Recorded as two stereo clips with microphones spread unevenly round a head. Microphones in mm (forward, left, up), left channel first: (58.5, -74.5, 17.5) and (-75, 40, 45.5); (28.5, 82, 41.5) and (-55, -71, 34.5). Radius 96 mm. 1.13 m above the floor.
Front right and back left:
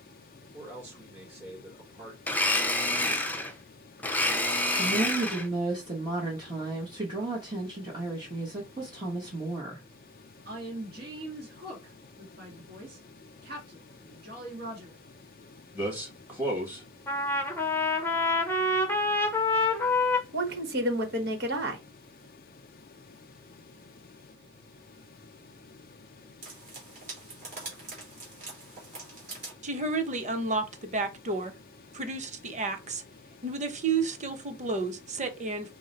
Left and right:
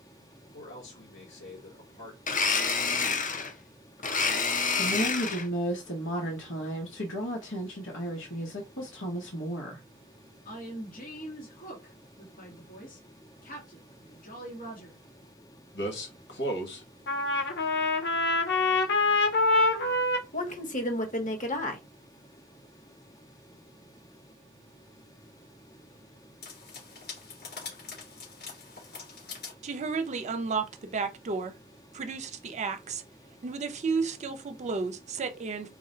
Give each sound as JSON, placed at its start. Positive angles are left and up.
{"t": 0.5, "sound": "a man speaking", "azimuth_deg": 60, "distance_m": 3.5}
{"t": 2.3, "sound": "a blender", "azimuth_deg": 30, "distance_m": 0.7}
{"t": 4.8, "sound": "a woman speaking", "azimuth_deg": 70, "distance_m": 1.1}
{"t": 10.4, "sound": "a woman speaking", "azimuth_deg": 100, "distance_m": 2.0}
{"t": 15.7, "sound": "a man speaking", "azimuth_deg": 55, "distance_m": 1.8}
{"t": 17.1, "sound": "a trumpet", "azimuth_deg": 35, "distance_m": 0.8}
{"t": 20.3, "sound": "a woman speaking", "azimuth_deg": 105, "distance_m": 1.3}
{"t": 26.4, "sound": "frying", "azimuth_deg": 90, "distance_m": 3.5}
{"t": 29.6, "sound": "a woman speaking", "azimuth_deg": -170, "distance_m": 0.8}